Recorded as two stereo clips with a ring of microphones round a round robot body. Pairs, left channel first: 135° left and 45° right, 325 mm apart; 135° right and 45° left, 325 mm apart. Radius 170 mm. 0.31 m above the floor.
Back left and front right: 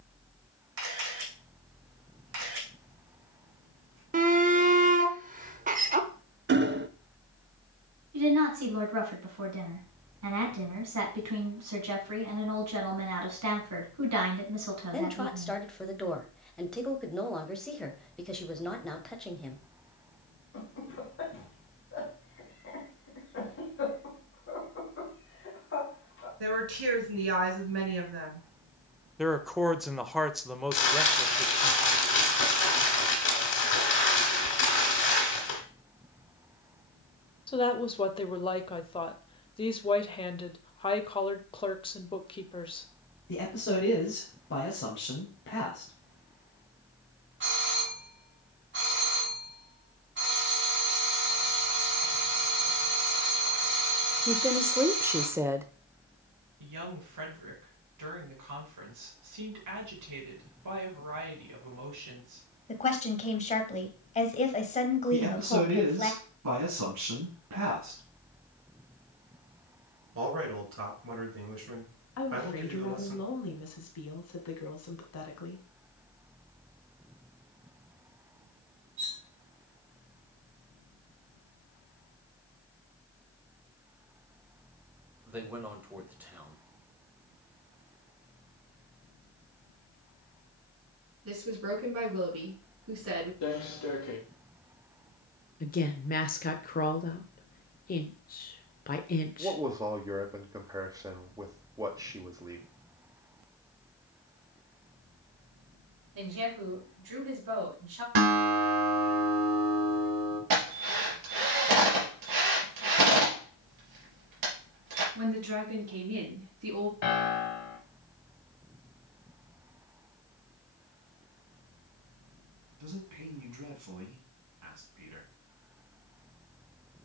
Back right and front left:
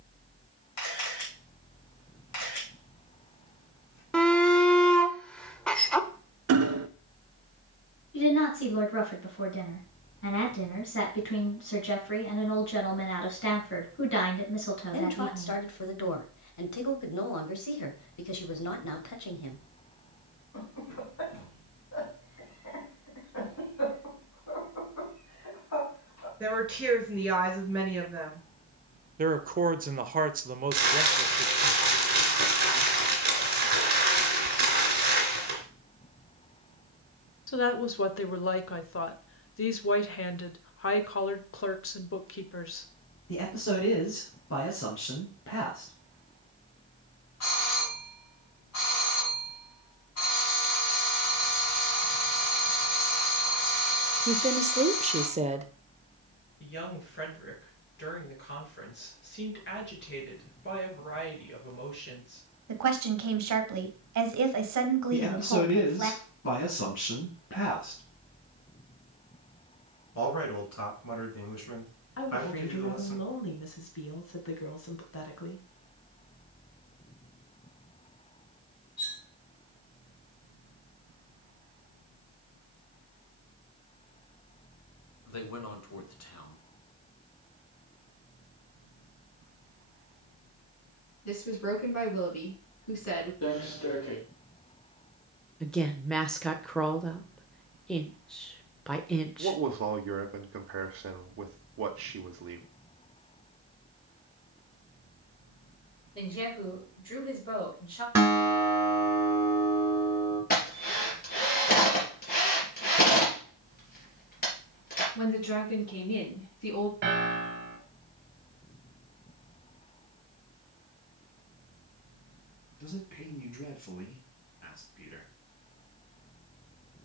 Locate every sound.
0.8 s a camera shutter: 95° right, 5.5 m
4.1 s a shout: 50° right, 1.0 m
6.5 s hammering: 10° left, 0.5 m
8.1 s a woman speaking: 85° right, 4 m
14.9 s a woman speaking: 135° right, 1.8 m
20.5 s laughter: 175° right, 3.5 m
26.4 s a woman speaking: 40° right, 5 m
29.2 s a man speaking: 45° left, 0.9 m
30.7 s crumpling: 105° left, 2.5 m
37.5 s a woman speaking: 160° right, 1.1 m
43.3 s a man speaking: 175° right, 2.5 m
47.4 s a doorbell: 100° right, 4.5 m
54.3 s a woman speaking: 25° left, 0.9 m
56.6 s a woman speaking: 75° right, 5 m
62.7 s a woman speaking: 70° left, 1.7 m
65.1 s a man speaking: 80° right, 4 m
70.2 s a man speaking: 95° right, 5.5 m
72.2 s a woman speaking: 175° left, 2.5 m
79.0 s cutlery clinking: 80° right, 5.5 m
85.2 s a man speaking: 130° right, 2 m
91.2 s a woman speaking: 90° right, 5 m
93.4 s footsteps: 175° left, 3 m
95.6 s a woman speaking: 140° left, 0.9 m
99.4 s a man speaking: 30° left, 1.2 m
106.2 s a woman speaking: 60° right, 5 m
108.2 s a guitar: 40° right, 3 m
110.5 s a drill: 70° right, 4 m
115.2 s a woman speaking: 90° right, 5.5 m
117.0 s a piano: 100° left, 2 m
122.8 s a man speaking: 70° right, 4 m